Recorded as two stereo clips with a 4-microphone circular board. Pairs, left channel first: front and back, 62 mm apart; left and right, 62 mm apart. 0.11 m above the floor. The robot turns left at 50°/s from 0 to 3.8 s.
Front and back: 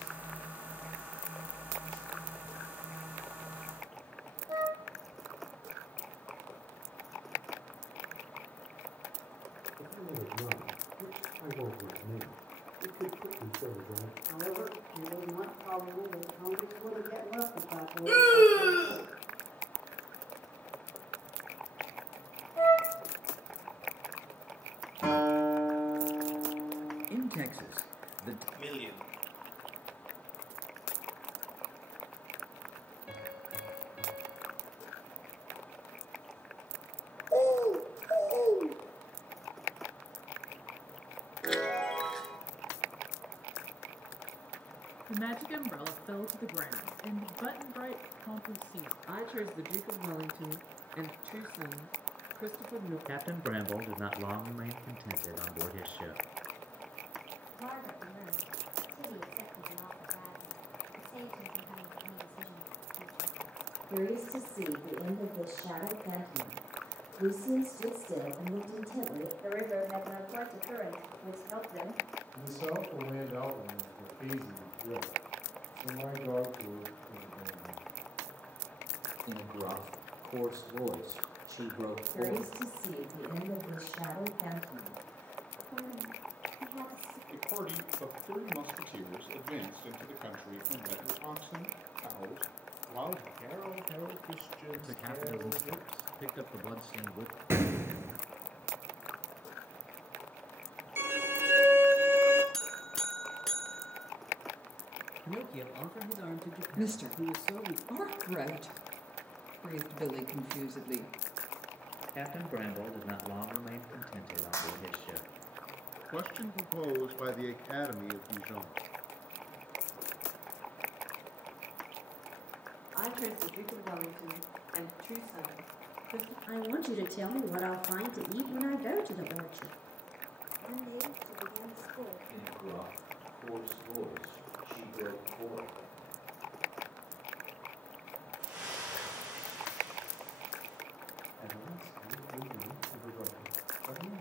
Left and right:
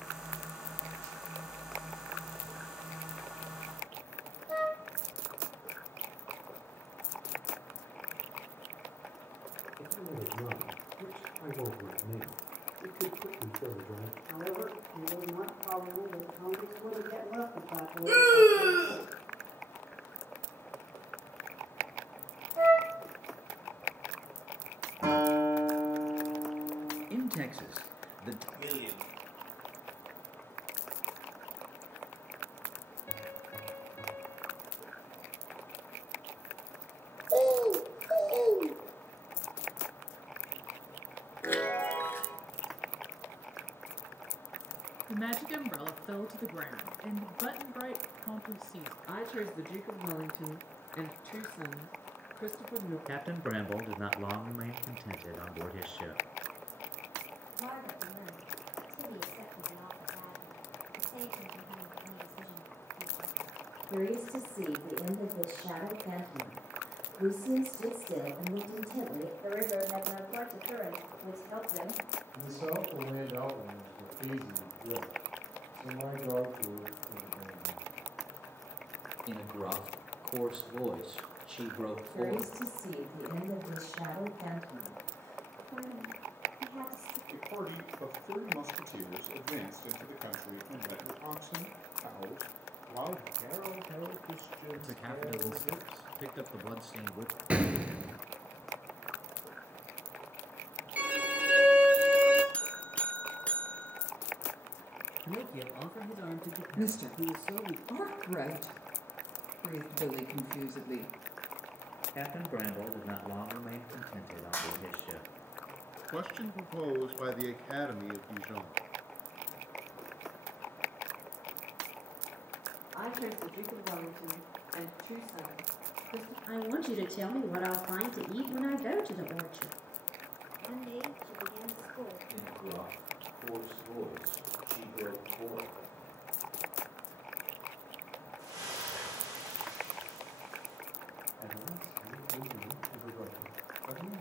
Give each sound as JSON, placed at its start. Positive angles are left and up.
{"t": 4.5, "sound": "a flute", "azimuth_deg": -175, "distance_m": 0.7}
{"t": 9.8, "sound": "a man speaking", "azimuth_deg": 145, "distance_m": 2.5}
{"t": 14.3, "sound": "a man speaking", "azimuth_deg": -70, "distance_m": 7.0}
{"t": 18.1, "sound": "a scream", "azimuth_deg": -70, "distance_m": 4.0}
{"t": 22.6, "sound": "a flute", "azimuth_deg": -55, "distance_m": 2.5}
{"t": 25.0, "sound": "a guitar", "azimuth_deg": -75, "distance_m": 7.0}
{"t": 27.1, "sound": "a man speaking", "azimuth_deg": -145, "distance_m": 1.3}
{"t": 28.6, "sound": "a man speaking", "azimuth_deg": -75, "distance_m": 2.0}
{"t": 33.1, "sound": "a piano", "azimuth_deg": 125, "distance_m": 2.5}
{"t": 37.3, "sound": "a bird", "azimuth_deg": 10, "distance_m": 1.1}
{"t": 41.4, "sound": "a chime", "azimuth_deg": 70, "distance_m": 1.4}
{"t": 45.1, "sound": "a woman speaking", "azimuth_deg": 15, "distance_m": 1.2}
{"t": 49.1, "sound": "a woman speaking", "azimuth_deg": 130, "distance_m": 1.4}
{"t": 53.1, "sound": "a man speaking", "azimuth_deg": -145, "distance_m": 1.3}
{"t": 57.6, "sound": "a woman speaking", "azimuth_deg": -65, "distance_m": 6.5}
{"t": 63.9, "sound": "a woman speaking", "azimuth_deg": -115, "distance_m": 4.0}
{"t": 69.4, "sound": "a woman speaking", "azimuth_deg": -100, "distance_m": 6.5}
{"t": 72.3, "sound": "a man speaking", "azimuth_deg": -90, "distance_m": 6.5}
{"t": 79.3, "sound": "a man speaking", "azimuth_deg": -170, "distance_m": 3.5}
{"t": 82.1, "sound": "a woman speaking", "azimuth_deg": -70, "distance_m": 7.0}
{"t": 85.7, "sound": "a woman speaking", "azimuth_deg": -120, "distance_m": 2.5}
{"t": 87.3, "sound": "a man speaking", "azimuth_deg": -115, "distance_m": 2.5}
{"t": 93.4, "sound": "a man speaking", "azimuth_deg": -95, "distance_m": 1.8}
{"t": 94.8, "sound": "a man speaking", "azimuth_deg": -20, "distance_m": 1.3}
{"t": 97.5, "sound": "an explosion", "azimuth_deg": -150, "distance_m": 0.6}
{"t": 101.0, "sound": "a violin", "azimuth_deg": -145, "distance_m": 1.3}
{"t": 102.5, "sound": "a buzzer", "azimuth_deg": 70, "distance_m": 0.7}
{"t": 105.2, "sound": "a man speaking", "azimuth_deg": 65, "distance_m": 1.5}
{"t": 106.8, "sound": "a woman speaking", "azimuth_deg": 70, "distance_m": 1.9}
{"t": 112.2, "sound": "a man speaking", "azimuth_deg": 60, "distance_m": 2.0}
{"t": 114.5, "sound": "a clap", "azimuth_deg": 30, "distance_m": 3.5}
{"t": 116.1, "sound": "a man speaking", "azimuth_deg": -25, "distance_m": 1.2}
{"t": 122.9, "sound": "a woman speaking", "azimuth_deg": -95, "distance_m": 9.0}
{"t": 126.5, "sound": "a woman speaking", "azimuth_deg": 35, "distance_m": 1.8}
{"t": 130.6, "sound": "a woman speaking", "azimuth_deg": -155, "distance_m": 3.0}
{"t": 132.3, "sound": "a man speaking", "azimuth_deg": -70, "distance_m": 7.5}
{"t": 138.4, "sound": "a splash", "azimuth_deg": -105, "distance_m": 3.0}
{"t": 141.4, "sound": "a man speaking", "azimuth_deg": -45, "distance_m": 6.0}